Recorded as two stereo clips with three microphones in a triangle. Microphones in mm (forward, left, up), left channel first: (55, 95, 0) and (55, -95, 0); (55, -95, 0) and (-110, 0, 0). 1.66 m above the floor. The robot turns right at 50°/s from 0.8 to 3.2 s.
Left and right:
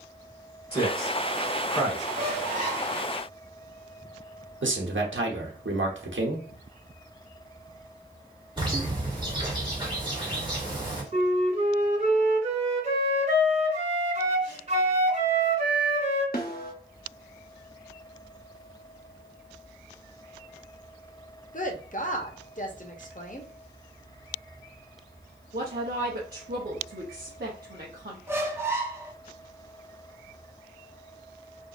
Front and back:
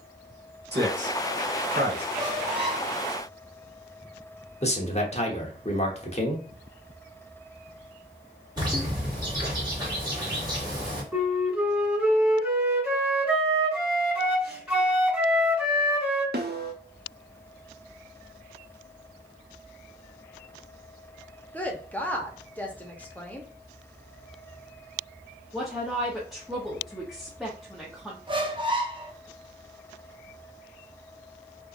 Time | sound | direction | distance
0.7 | a man speaking | 125° left | 1.5 m
2.1 | a squeak | 150° right | 1.4 m
4.6 | a man speaking | 85° right | 1.0 m
8.6 | a bird | 150° right | 1.7 m
11.1 | a flute | 130° right | 2.5 m
16.3 | a snare drum | 125° left | 0.8 m
21.5 | a woman speaking | 50° left | 0.8 m
25.5 | a woman speaking | 120° right | 0.8 m
28.3 | a squeak | 160° right | 0.7 m